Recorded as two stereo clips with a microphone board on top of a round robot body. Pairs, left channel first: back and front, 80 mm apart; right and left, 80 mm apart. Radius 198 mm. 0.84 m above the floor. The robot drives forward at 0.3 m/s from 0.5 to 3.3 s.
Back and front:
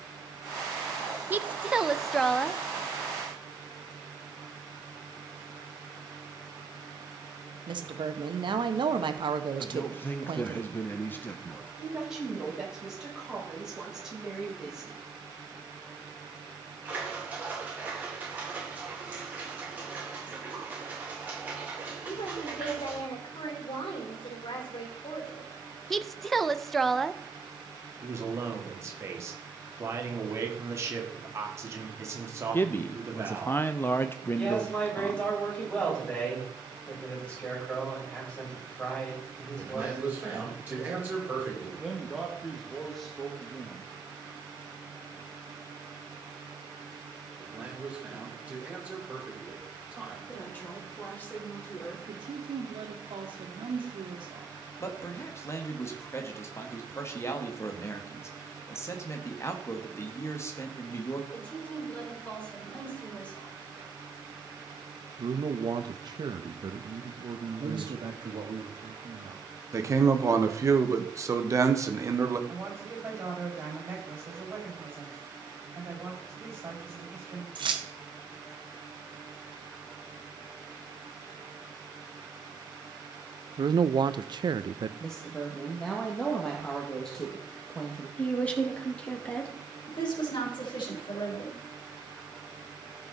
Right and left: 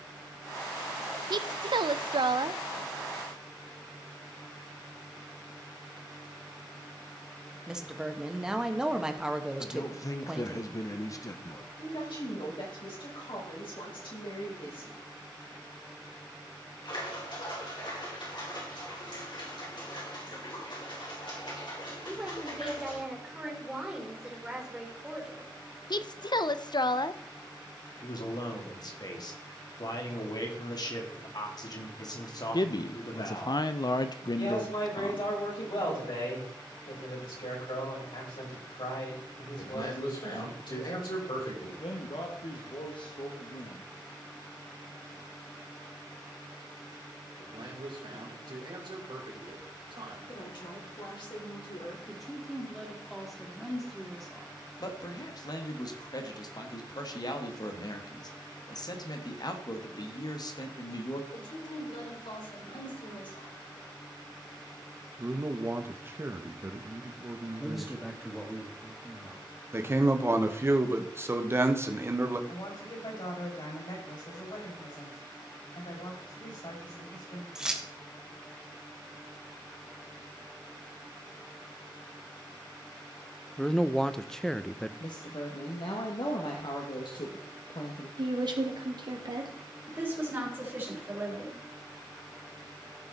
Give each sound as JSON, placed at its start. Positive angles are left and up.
{"t": 1.3, "sound": "a woman speaking", "azimuth_deg": 65, "distance_m": 0.6}
{"t": 7.7, "sound": "a woman speaking", "azimuth_deg": 10, "distance_m": 1.2}
{"t": 9.6, "sound": "a man speaking", "azimuth_deg": -120, "distance_m": 1.0}
{"t": 11.8, "sound": "a woman speaking", "azimuth_deg": -80, "distance_m": 5.0}
{"t": 16.9, "sound": "a splash", "azimuth_deg": -70, "distance_m": 4.0}
{"t": 22.0, "sound": "a woman speaking", "azimuth_deg": 175, "distance_m": 3.5}
{"t": 25.9, "sound": "a woman speaking", "azimuth_deg": -90, "distance_m": 0.7}
{"t": 28.0, "sound": "a man speaking", "azimuth_deg": -55, "distance_m": 2.0}
{"t": 32.5, "sound": "a man speaking", "azimuth_deg": -120, "distance_m": 0.7}
{"t": 34.4, "sound": "a man speaking", "azimuth_deg": -105, "distance_m": 5.5}
{"t": 39.6, "sound": "a man speaking", "azimuth_deg": -70, "distance_m": 6.0}
{"t": 41.8, "sound": "a man speaking", "azimuth_deg": -90, "distance_m": 1.6}
{"t": 47.4, "sound": "a man speaking", "azimuth_deg": 75, "distance_m": 3.5}
{"t": 50.3, "sound": "a woman speaking", "azimuth_deg": -110, "distance_m": 4.0}
{"t": 52.1, "sound": "a woman speaking", "azimuth_deg": -5, "distance_m": 1.8}
{"t": 54.8, "sound": "a man speaking", "azimuth_deg": -125, "distance_m": 1.7}
{"t": 61.3, "sound": "a woman speaking", "azimuth_deg": -105, "distance_m": 4.0}
{"t": 65.2, "sound": "a man speaking", "azimuth_deg": 30, "distance_m": 0.9}
{"t": 67.6, "sound": "a man speaking", "azimuth_deg": 0, "distance_m": 1.7}
{"t": 69.7, "sound": "a man speaking", "azimuth_deg": 40, "distance_m": 1.4}
{"t": 72.5, "sound": "a woman speaking", "azimuth_deg": -60, "distance_m": 5.0}
{"t": 77.5, "sound": "keys jangling", "azimuth_deg": 10, "distance_m": 1.5}
{"t": 83.6, "sound": "a man speaking", "azimuth_deg": -5, "distance_m": 0.7}
{"t": 85.0, "sound": "a woman speaking", "azimuth_deg": -95, "distance_m": 1.7}
{"t": 88.2, "sound": "a woman speaking", "azimuth_deg": 105, "distance_m": 2.0}
{"t": 89.9, "sound": "a woman speaking", "azimuth_deg": 155, "distance_m": 3.5}